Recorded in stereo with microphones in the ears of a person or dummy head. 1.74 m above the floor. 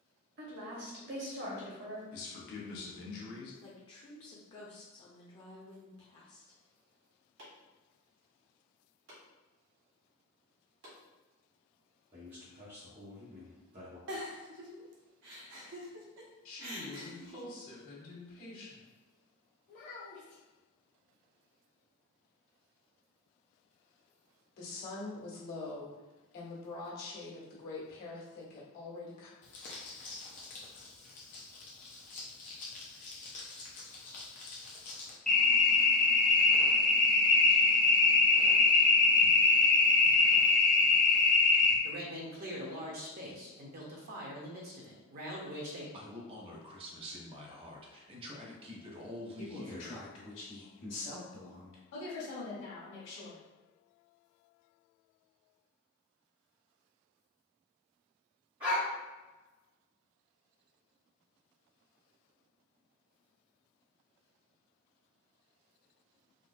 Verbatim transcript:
At last they started her. Is forgiveness of injuries? Like troops of ghosts on the dry wind past. I used to pass the whole evening that way. She was impulsive and impatient. The sun was low, and the broad shade of the great pear thicket already covered. The red men cleared a large space and built a fire in the midst of it, round which they... I will honor Christmas in my heart and try to keep it all the people of the tribe to which he himself belonged. I'll give her some of it now, make sure.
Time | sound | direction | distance
0.4 | a woman speaking | 55° right (ahead or behind) | 1.1 m
2.1 | a man speaking | 55° left (ahead or behind) | 1.0 m
3.6 | a woman speaking | 25° left (ahead or behind) | 0.6 m
7.4 | chopping | 65° right (ahead or behind) | 1.4 m
12.1 | a man speaking | 30° right (ahead or behind) | 0.7 m
14.1 | a giggle | 60° right (ahead or behind) | 0.6 m
16.4 | a woman speaking | 45° left (ahead or behind) | 1.7 m
19.7 | a child speaking | 30° left (ahead or behind) | 0.6 m
24.6 | a woman speaking | 55° left (ahead or behind) | 1.5 m
29.4 | crumpling | 35° left (ahead or behind) | 0.6 m
35.3 | an alarm | 5° left (ahead or behind) | 0.8 m
41.8 | a man speaking | 45° right (ahead or behind) | 0.7 m
45.9 | a man speaking | 30° right (ahead or behind) | 0.7 m
49.4 | a man speaking | 70° left (ahead or behind) | 1.7 m
51.9 | a woman speaking | 65° left (ahead or behind) | 1.3 m
58.6 | a dog barking | 20° right (ahead or behind) | 1.4 m